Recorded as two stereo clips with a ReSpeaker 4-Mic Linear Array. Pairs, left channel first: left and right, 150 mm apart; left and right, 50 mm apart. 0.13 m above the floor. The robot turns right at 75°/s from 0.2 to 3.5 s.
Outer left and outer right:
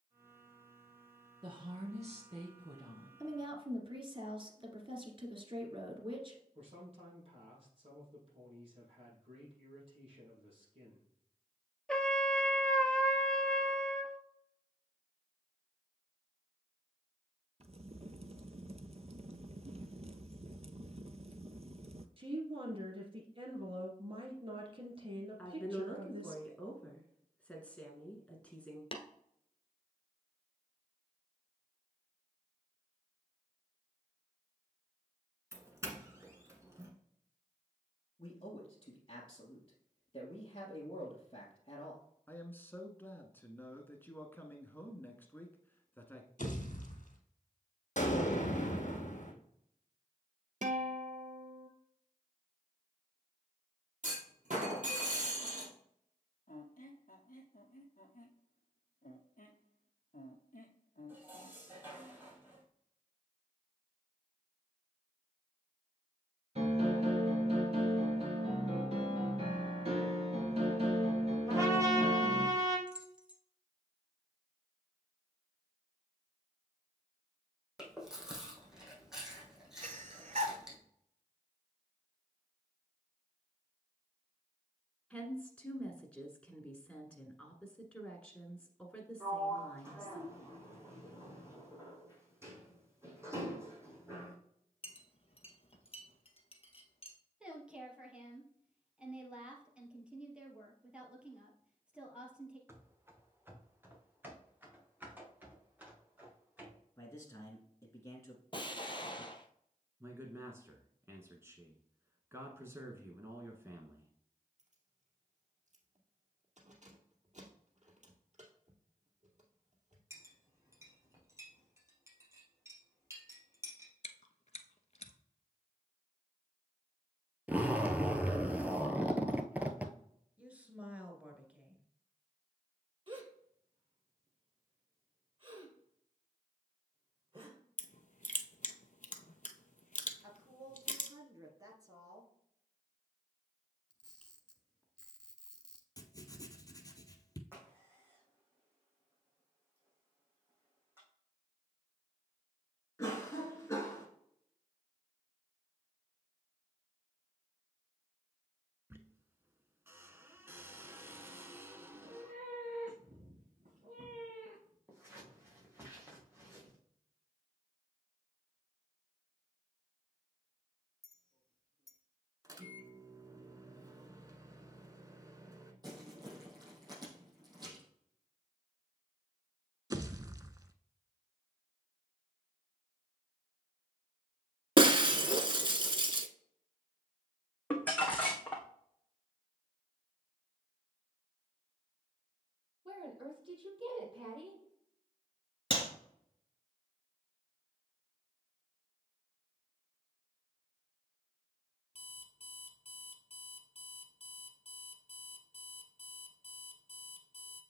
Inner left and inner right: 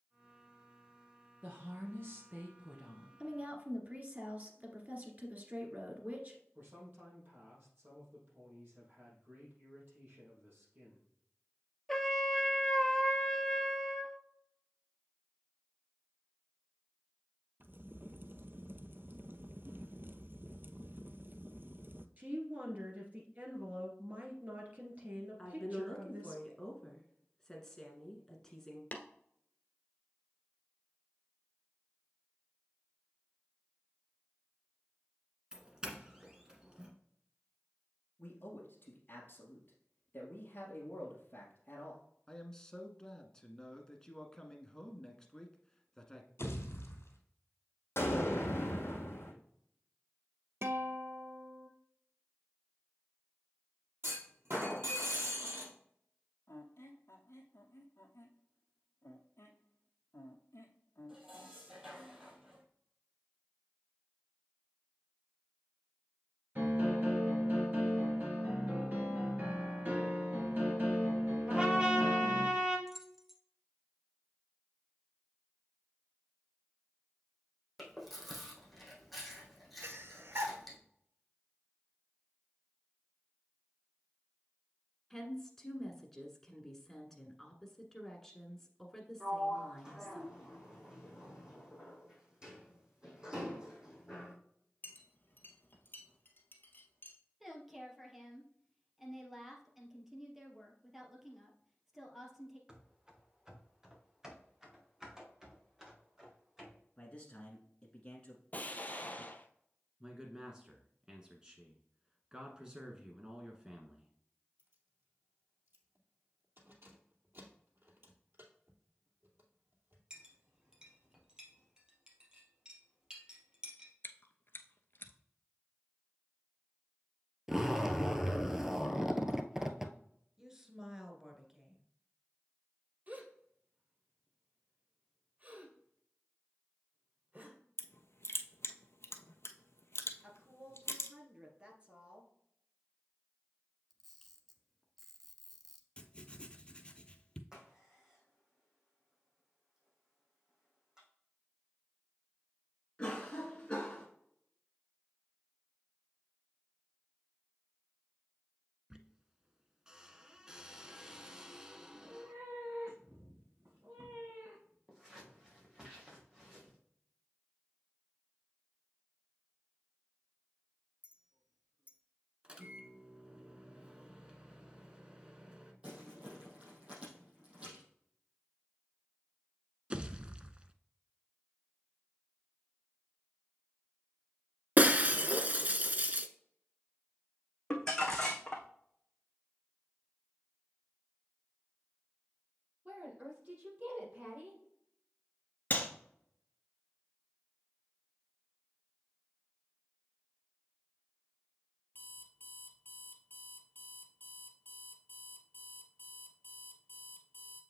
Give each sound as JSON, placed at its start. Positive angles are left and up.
{"t": 1.4, "sound": "a woman speaking", "azimuth_deg": -135, "distance_m": 1.7}
{"t": 3.2, "sound": "a woman speaking", "side_deg": -25, "distance_m": 1.9}
{"t": 6.5, "sound": "a man speaking", "side_deg": -45, "distance_m": 4.0}
{"t": 11.9, "sound": "a trumpet", "side_deg": 5, "distance_m": 0.5}
{"t": 17.6, "sound": "a crack", "side_deg": -50, "distance_m": 0.6}
{"t": 22.2, "sound": "a woman speaking", "side_deg": -40, "distance_m": 1.6}
{"t": 25.4, "sound": "a woman speaking", "side_deg": 10, "distance_m": 1.5}
{"t": 28.9, "sound": "tapping", "side_deg": 40, "distance_m": 1.2}
{"t": 35.5, "sound": "a doorbell", "side_deg": -20, "distance_m": 1.6}
{"t": 38.2, "sound": "a man speaking", "side_deg": 35, "distance_m": 2.0}
{"t": 42.3, "sound": "a man speaking", "side_deg": 15, "distance_m": 1.1}
{"t": 46.4, "sound": "a pop", "side_deg": 65, "distance_m": 2.5}
{"t": 48.0, "sound": "an explosion", "side_deg": 60, "distance_m": 2.0}
{"t": 50.6, "sound": "a guitar", "side_deg": -65, "distance_m": 0.8}
{"t": 54.0, "sound": "a clunk", "side_deg": -60, "distance_m": 3.0}
{"t": 56.5, "sound": "a squeak", "side_deg": 80, "distance_m": 1.2}
{"t": 61.1, "sound": "dishes clattering", "side_deg": -15, "distance_m": 3.0}
{"t": 66.5, "sound": "a piano", "side_deg": -45, "distance_m": 2.5}
{"t": 71.5, "sound": "a trumpet", "side_deg": -20, "distance_m": 3.5}
{"t": 72.9, "sound": "keys jangling", "side_deg": -10, "distance_m": 0.8}
{"t": 77.8, "sound": "chewing", "side_deg": -5, "distance_m": 2.5}
{"t": 79.8, "sound": "breathing", "side_deg": -60, "distance_m": 0.7}
{"t": 85.1, "sound": "a woman speaking", "side_deg": 5, "distance_m": 1.3}
{"t": 89.2, "sound": "a sliding door", "side_deg": -20, "distance_m": 3.0}
{"t": 94.8, "sound": "a clink", "side_deg": 45, "distance_m": 1.6}
{"t": 97.4, "sound": "a woman speaking", "side_deg": -5, "distance_m": 2.5}
{"t": 102.7, "sound": "running footsteps", "side_deg": -15, "distance_m": 1.5}
{"t": 107.0, "sound": "a man speaking", "side_deg": 20, "distance_m": 1.6}
{"t": 108.5, "sound": "an explosion", "side_deg": 35, "distance_m": 0.9}
{"t": 110.0, "sound": "a man speaking", "side_deg": -20, "distance_m": 1.2}
{"t": 114.6, "sound": "keys jangling", "side_deg": -55, "distance_m": 2.5}
{"t": 120.1, "sound": "a clink", "side_deg": -20, "distance_m": 2.5}
{"t": 124.0, "sound": "chewing", "side_deg": 55, "distance_m": 0.8}
{"t": 127.5, "sound": "a zipper", "side_deg": -10, "distance_m": 0.8}
{"t": 130.4, "sound": "a woman speaking", "side_deg": -10, "distance_m": 1.5}
{"t": 133.1, "sound": "a gasp", "side_deg": -40, "distance_m": 1.8}
{"t": 137.8, "sound": "crushing", "side_deg": 65, "distance_m": 0.9}
{"t": 140.2, "sound": "a woman speaking", "side_deg": -25, "distance_m": 2.5}
{"t": 143.9, "sound": "a camera shutter", "side_deg": 5, "distance_m": 1.2}
{"t": 146.0, "sound": "writing", "side_deg": 25, "distance_m": 0.7}
{"t": 147.5, "sound": "a crack", "side_deg": -15, "distance_m": 3.5}
{"t": 153.0, "sound": "a cough", "side_deg": 20, "distance_m": 1.4}
{"t": 158.9, "sound": "a squeak", "side_deg": -15, "distance_m": 0.6}
{"t": 161.9, "sound": "a cat meowing", "side_deg": -65, "distance_m": 3.0}
{"t": 164.9, "sound": "scissors", "side_deg": -15, "distance_m": 3.5}
{"t": 171.0, "sound": "a clink", "side_deg": 50, "distance_m": 1.3}
{"t": 172.4, "sound": "a microwave", "side_deg": -25, "distance_m": 1.1}
{"t": 175.8, "sound": "crumpling", "side_deg": -30, "distance_m": 4.0}
{"t": 179.9, "sound": "a pop", "side_deg": -25, "distance_m": 0.5}
{"t": 184.8, "sound": "breaking glass", "side_deg": -35, "distance_m": 0.6}
{"t": 187.7, "sound": "crumpling", "side_deg": 10, "distance_m": 1.7}
{"t": 192.8, "sound": "a woman speaking", "side_deg": -40, "distance_m": 4.0}
{"t": 195.7, "sound": "a clap", "side_deg": 35, "distance_m": 1.8}
{"t": 201.9, "sound": "an alarm clock", "side_deg": 45, "distance_m": 1.3}